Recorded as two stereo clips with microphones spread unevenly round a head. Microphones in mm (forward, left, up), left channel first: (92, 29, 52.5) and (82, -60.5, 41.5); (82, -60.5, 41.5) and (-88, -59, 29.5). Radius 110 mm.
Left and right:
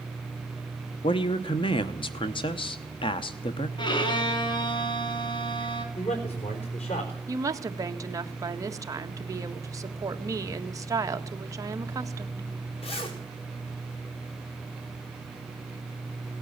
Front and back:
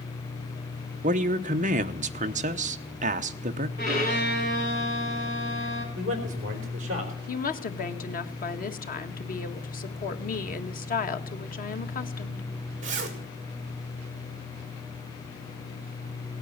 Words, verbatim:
"What are your commands, Princess?" asked the bird. "We went this morning to the shop." "You must have banked enough by this time to be able to support me in the style to which I am accustomed."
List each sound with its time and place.
1.0 s a woman speaking: 130° left, 0.9 m
3.8 s a violin: 55° left, 2.5 m
6.0 s a man speaking: 120° left, 3.5 m
7.3 s a woman speaking: 40° right, 1.7 m
12.8 s a zipper: 125° left, 2 m